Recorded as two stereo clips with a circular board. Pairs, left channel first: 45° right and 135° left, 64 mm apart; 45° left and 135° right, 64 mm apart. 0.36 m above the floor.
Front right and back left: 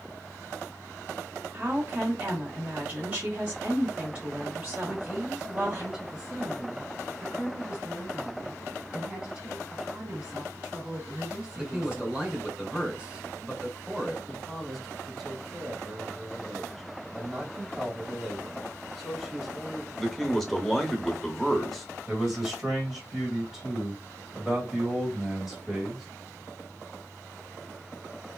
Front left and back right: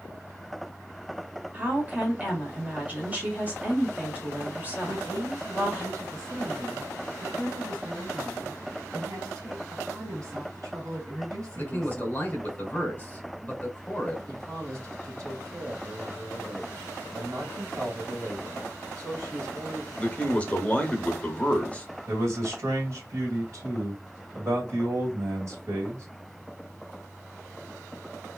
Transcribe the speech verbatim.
How can Emma imagine she has anything to learn herself? Well, I took a synonym. The character was very young and had to take upon himself the trouble of introducing. The king was delighted with the verse, but the chorus. He promised to take care of her at her old age and not compel her to labor. So she is only. The king was delighted with the verse. There was a strange beauty, too, about the old man's face.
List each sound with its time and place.
1.5 s a woman speaking: straight behind, 1.3 m
4.8 s a woman speaking: 155° right, 2.5 m
11.6 s a man speaking: 80° left, 1.3 m
14.3 s a man speaking: 145° right, 2 m
20.0 s a man speaking: 40° left, 0.8 m
22.1 s a man speaking: 145° right, 1.9 m